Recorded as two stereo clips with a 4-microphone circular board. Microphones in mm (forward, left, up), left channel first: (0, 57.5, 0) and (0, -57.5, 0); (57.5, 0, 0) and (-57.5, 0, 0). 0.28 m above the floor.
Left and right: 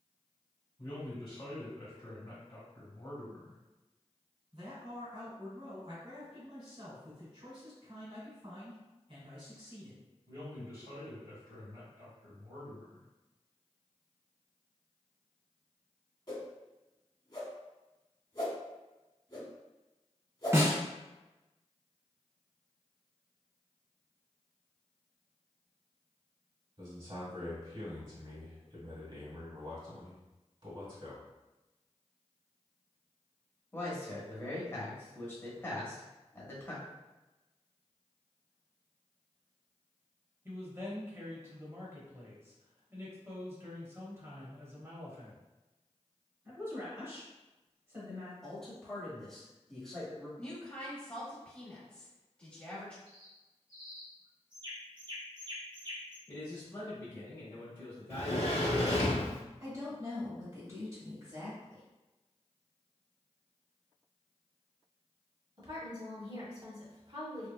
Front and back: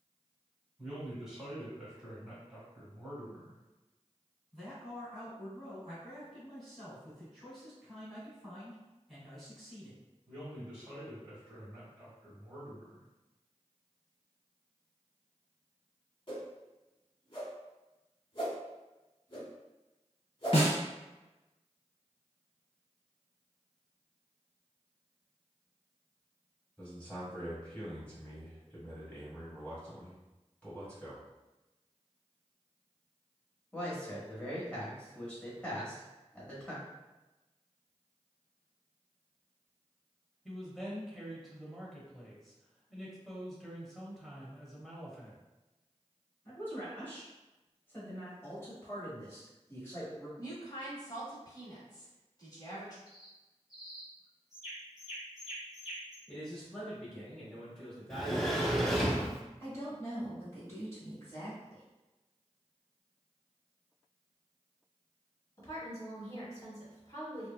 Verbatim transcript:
We only decided after I met Doctor Mortimer. That are Outward Row I crafted myself with the choicest kind I could find, and I succeeded. We only decided after I met Doctor Mortimer. Doesn't sound very appealing to me, admitted Amory reluctantly. But let's go. Why, sir, the very acts which they passed at the time. He was then carried to the marketplace and exposed during some time as a malefactor. That was rash. Said the man all took part in this. The excitement were new kind salted peanuts. Did you ever? It is a splendid beginning, and no one feels the value. I don't know what they do to me exactly. Apartments along here are expensive. Probably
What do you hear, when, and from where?
0.8 s a man speaking: 100° left, 1.3 m
4.5 s a man speaking: 90° right, 1.9 m
10.3 s a man speaking: 105° right, 1.6 m
16.3 s a whoosh: 40° left, 1.0 m
20.5 s a snare drum: 25° right, 1.2 m
26.8 s a man speaking: 75° right, 1.9 m
33.7 s a man speaking: 65° left, 1.1 m
40.5 s a man speaking: 90° right, 0.9 m
46.5 s a woman speaking: 55° right, 1.6 m
48.4 s a man speaking: 10° left, 1.2 m
50.4 s a woman speaking: 15° left, 1.1 m
53.1 s a bird: 100° right, 1.9 m
56.3 s a man speaking: 70° left, 1.5 m
58.1 s a sliding door: 85° left, 0.7 m
59.6 s a woman speaking: 50° right, 1.7 m
65.6 s a woman speaking: 50° right, 1.5 m